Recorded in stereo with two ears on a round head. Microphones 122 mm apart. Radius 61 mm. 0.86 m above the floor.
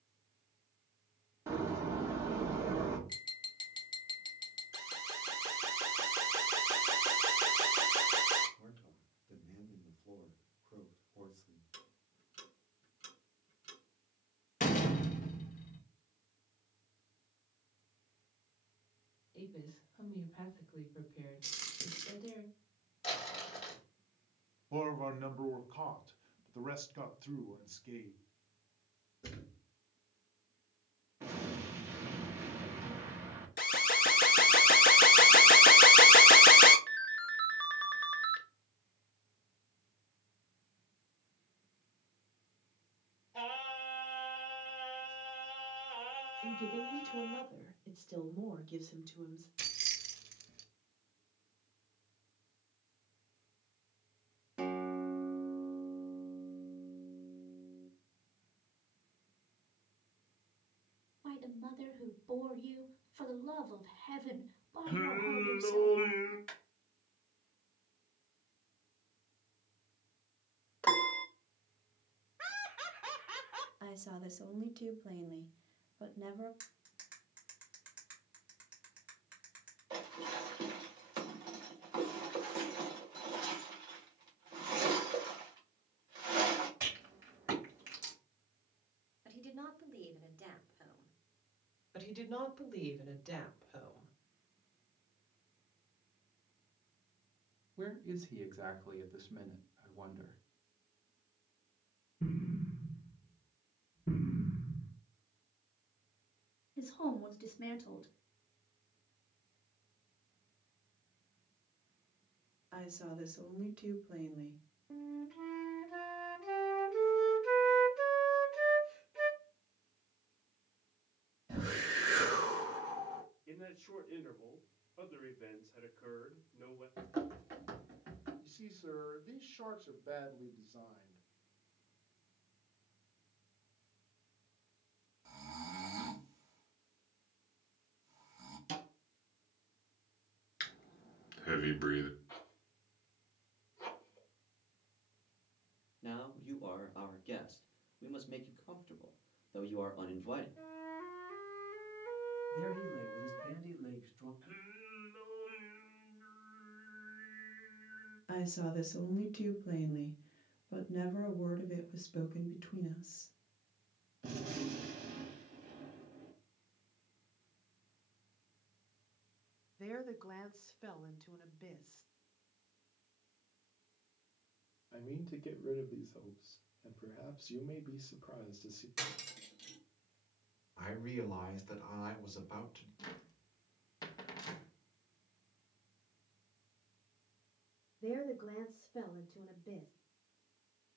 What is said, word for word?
Martar, the man in the floor, croaked hoarsely. Avis, homeopathically prepared, is better. Four of our number were caught, but the rest got through unscathed. In giving him to another, it still more gives him to him. By the mother who bore you, for the love of heaven, by no harbour so. I saw this only too plainly, but never. But he did not believe in a damp home. But he did not believe in a damp home. Where is he exactly at this minute, I wonder? His home was dismantled. I saw this only too plainly. In that short interval, other events had occurred. No way. You see, sir, these sharks are badly designed. Heavy breathing. Now you are our guest. We must make you comfortable, though you are uninvited. There he lay with his bandy legs strung. I saw this only too plainly, but never a word of it was spoken between us. There the glance fell into an abyss. I mean to get rid of these hopes, and perhaps you may be surprised to see. I realized that I was about to. There the glance fell into an abyss.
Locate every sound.
1.5 s a door slam: 20° right (ahead or behind), 1.3 m
3.1 s tapping: 35° left (ahead or behind), 0.6 m
4.7 s an alarm: 25° right (ahead or behind), 1.0 m
8.6 s a man speaking: 35° right (ahead or behind), 3 m
11.7 s ticking: 55° right (ahead or behind), 3.5 m
14.6 s a door slam: 60° left (ahead or behind), 0.6 m
19.3 s a woman speaking: 35° left (ahead or behind), 1.9 m
21.4 s a crack: 40° right (ahead or behind), 1.8 m
23.0 s crumpling: 45° left (ahead or behind), 1.4 m
24.7 s a man speaking: 45° right (ahead or behind), 1.0 m
29.2 s a thud: 30° left (ahead or behind), 1.7 m
31.2 s an explosion: 20° right (ahead or behind), 1.0 m
33.6 s an alarm: 70° left (ahead or behind), 0.5 m
36.9 s a ringtone: 10° left (ahead or behind), 0.6 m
43.3 s singing: 5° left (ahead or behind), 2.0 m
46.4 s a woman speaking: 25° right (ahead or behind), 3.5 m
49.6 s keys jangling: 75° right (ahead or behind), 0.7 m
54.6 s a guitar: 10° right (ahead or behind), 0.9 m
61.2 s a woman speaking: 50° right (ahead or behind), 1.5 m
64.9 s singing: 35° left (ahead or behind), 0.6 m
66.5 s a clap: 5° left (ahead or behind), 2 m
70.8 s a piano: 10° left (ahead or behind), 0.6 m
72.4 s laughter: 10° right (ahead or behind), 0.8 m
73.8 s a woman speaking: 30° right (ahead or behind), 0.8 m
76.6 s cutlery clinking: 10° right (ahead or behind), 2 m
79.9 s dishes clattering: 35° right (ahead or behind), 2.5 m
86.8 s a rattle: 20° right (ahead or behind), 3.5 m
89.2 s a woman speaking: 15° right (ahead or behind), 1.6 m
91.9 s a woman speaking: 5° left (ahead or behind), 2 m
97.8 s a man speaking: 25° right (ahead or behind), 1.0 m
102.2 s an explosion: 50° left (ahead or behind), 1.2 m
106.8 s a woman speaking: 70° left (ahead or behind), 1.4 m
112.7 s a woman speaking: 10° right (ahead or behind), 1.8 m
114.9 s a flute: 5° right (ahead or behind), 0.8 m
121.5 s a whoosh: 35° right (ahead or behind), 3.5 m
123.5 s a man speaking: 5° left (ahead or behind), 1.7 m
127.0 s running footsteps: 25° right (ahead or behind), 1.8 m; by 128.3 s 20° right (ahead or behind), 2.5 m
128.4 s a man speaking: 40° right (ahead or behind), 1.3 m
135.2 s snoring: 25° right (ahead or behind), 0.9 m
138.7 s a thud: 55° right (ahead or behind), 1.4 m
140.6 s breathing: 75° left (ahead or behind), 1.0 m
142.3 s a zipper: 25° left (ahead or behind), 1.2 m
146.0 s a man speaking: 45° left (ahead or behind), 1.0 m
150.6 s a flute: 15° left (ahead or behind), 0.6 m
152.5 s a man speaking: 45° right (ahead or behind), 2.5 m
154.4 s singing: 15° right (ahead or behind), 1.6 m
158.3 s a woman speaking: 65° left (ahead or behind), 0.9 m
164.2 s a gunshot: 60° right (ahead or behind), 1.8 m
169.8 s a woman speaking: 5° left (ahead or behind), 0.7 m
174.9 s a man speaking: 30° left (ahead or behind), 0.9 m
179.0 s cutlery clinking: 5° right (ahead or behind), 2.0 m
180.8 s a man speaking: 40° left (ahead or behind), 1.9 m
183.0 s a cupboard door: 30° left (ahead or behind), 0.7 m
188.0 s a woman speaking: 35° left (ahead or behind), 1.1 m